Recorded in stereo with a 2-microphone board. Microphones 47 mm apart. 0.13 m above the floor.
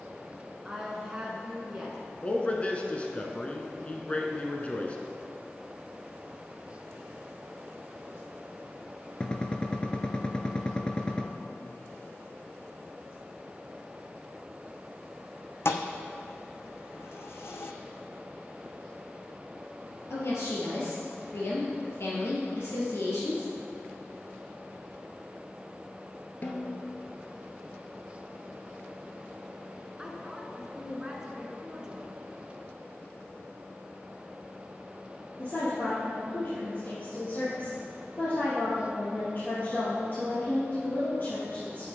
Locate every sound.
0.7 s a woman speaking: 15° right (ahead or behind), 1.5 m
2.2 s a man speaking: 25° left (ahead or behind), 1.2 m
9.2 s a gunshot: 20° left (ahead or behind), 0.7 m
15.7 s a thud: 60° left (ahead or behind), 0.7 m
20.1 s a woman speaking: 60° left (ahead or behind), 3 m
26.4 s a snare drum: 40° left (ahead or behind), 1.1 m
30.0 s a woman speaking: 15° right (ahead or behind), 1.5 m
35.4 s a woman speaking: 45° left (ahead or behind), 2.5 m